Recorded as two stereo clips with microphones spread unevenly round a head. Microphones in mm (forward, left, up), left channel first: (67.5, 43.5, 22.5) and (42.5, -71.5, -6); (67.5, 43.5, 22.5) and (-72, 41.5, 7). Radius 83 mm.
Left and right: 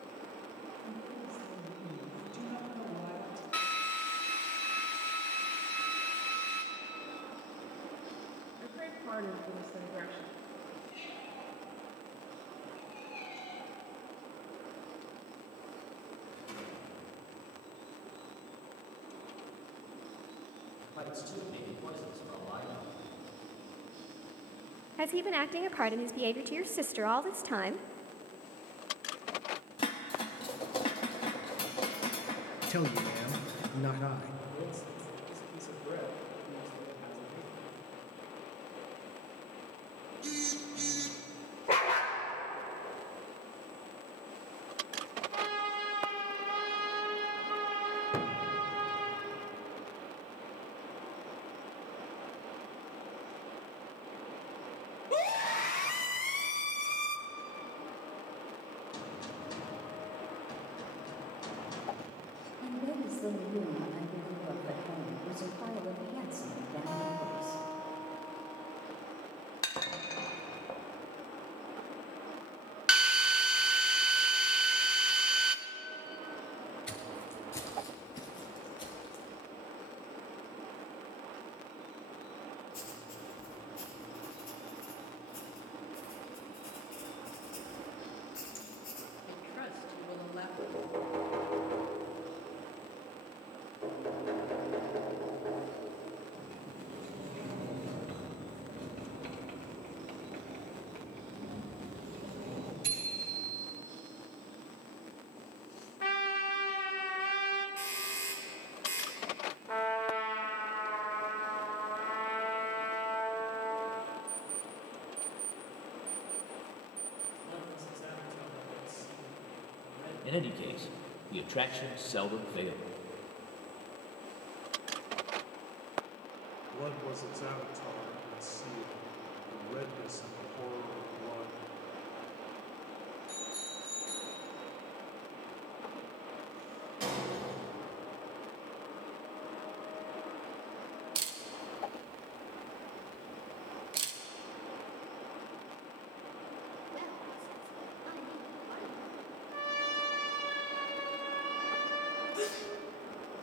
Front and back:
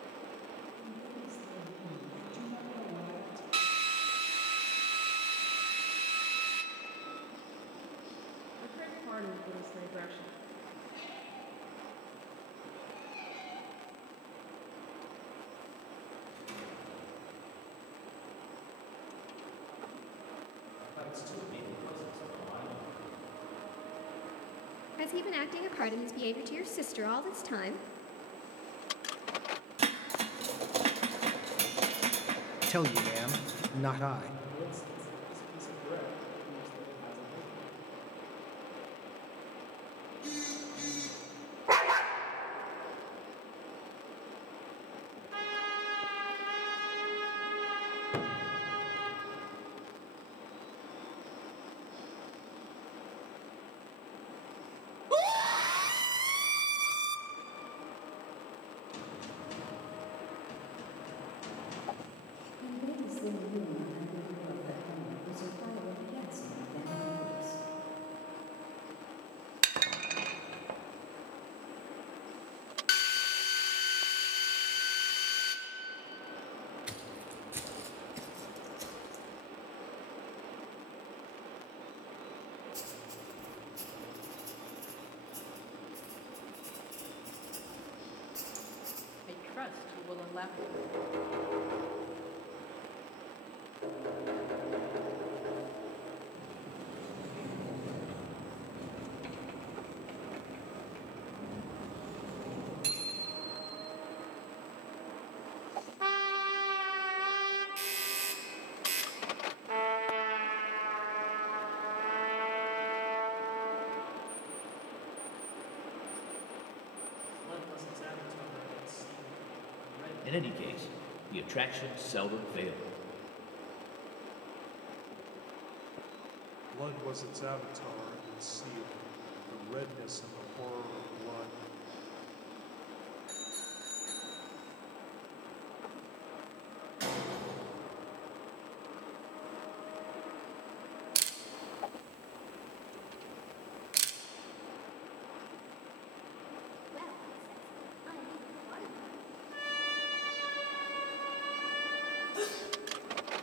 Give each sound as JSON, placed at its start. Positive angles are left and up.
{"t": 0.8, "sound": "a woman speaking", "azimuth_deg": 140, "distance_m": 5.0}
{"t": 2.1, "sound": "a woman speaking", "azimuth_deg": -125, "distance_m": 3.5}
{"t": 3.5, "sound": "a drill", "azimuth_deg": 170, "distance_m": 0.9}
{"t": 8.6, "sound": "a woman speaking", "azimuth_deg": -160, "distance_m": 0.9}
{"t": 10.9, "sound": "a squeak", "azimuth_deg": 55, "distance_m": 3.0}
{"t": 16.3, "sound": "a rattle", "azimuth_deg": 140, "distance_m": 2.5}
{"t": 20.8, "sound": "a man speaking", "azimuth_deg": 35, "distance_m": 5.0}
{"t": 25.0, "sound": "a woman speaking", "azimuth_deg": -30, "distance_m": 0.5}
{"t": 29.8, "sound": "dishes clattering", "azimuth_deg": 130, "distance_m": 0.5}
{"t": 32.7, "sound": "a man speaking", "azimuth_deg": 100, "distance_m": 0.6}
{"t": 34.5, "sound": "a man speaking", "azimuth_deg": 50, "distance_m": 2.0}
{"t": 40.2, "sound": "a phone buzzing", "azimuth_deg": -85, "distance_m": 1.9}
{"t": 41.7, "sound": "a dog barking", "azimuth_deg": 115, "distance_m": 1.1}
{"t": 45.3, "sound": "a trumpet", "azimuth_deg": -165, "distance_m": 1.4}
{"t": 48.1, "sound": "a thud", "azimuth_deg": 55, "distance_m": 0.7}
{"t": 55.1, "sound": "a scream", "azimuth_deg": 125, "distance_m": 0.9}
{"t": 58.9, "sound": "a gunshot", "azimuth_deg": 30, "distance_m": 2.5}
{"t": 62.6, "sound": "a woman speaking", "azimuth_deg": -5, "distance_m": 1.8}
{"t": 66.9, "sound": "a guitar", "azimuth_deg": 15, "distance_m": 3.5}
{"t": 69.6, "sound": "dishes clattering", "azimuth_deg": 150, "distance_m": 0.5}
{"t": 72.9, "sound": "a drill", "azimuth_deg": -10, "distance_m": 0.8}
{"t": 76.9, "sound": "footsteps", "azimuth_deg": 95, "distance_m": 1.0}
{"t": 82.7, "sound": "writing", "azimuth_deg": 120, "distance_m": 2.0}
{"t": 89.3, "sound": "a woman speaking", "azimuth_deg": 85, "distance_m": 1.4}
{"t": 90.6, "sound": "knocking", "azimuth_deg": -175, "distance_m": 3.0}
{"t": 96.3, "sound": "a sliding door", "azimuth_deg": -135, "distance_m": 1.7}
{"t": 102.8, "sound": "a bicycle bell", "azimuth_deg": -175, "distance_m": 5.0}
{"t": 106.0, "sound": "a trumpet", "azimuth_deg": 120, "distance_m": 0.7}
{"t": 107.8, "sound": "a doorbell", "azimuth_deg": 160, "distance_m": 1.1}
{"t": 109.7, "sound": "a trumpet", "azimuth_deg": 150, "distance_m": 1.0}
{"t": 114.3, "sound": "an alarm clock", "azimuth_deg": -95, "distance_m": 1.7}
{"t": 117.4, "sound": "a man speaking", "azimuth_deg": 90, "distance_m": 2.0}
{"t": 120.2, "sound": "a man speaking", "azimuth_deg": 30, "distance_m": 0.8}
{"t": 126.7, "sound": "a man speaking", "azimuth_deg": 155, "distance_m": 0.8}
{"t": 133.3, "sound": "a bicycle bell", "azimuth_deg": 95, "distance_m": 5.5}
{"t": 137.0, "sound": "breaking glass", "azimuth_deg": -170, "distance_m": 4.0}
{"t": 141.2, "sound": "a camera shutter", "azimuth_deg": -160, "distance_m": 0.5}
{"t": 146.9, "sound": "a woman speaking", "azimuth_deg": -100, "distance_m": 1.8}
{"t": 149.5, "sound": "a trumpet", "azimuth_deg": 180, "distance_m": 3.0}
{"t": 152.3, "sound": "a sneeze", "azimuth_deg": 60, "distance_m": 1.6}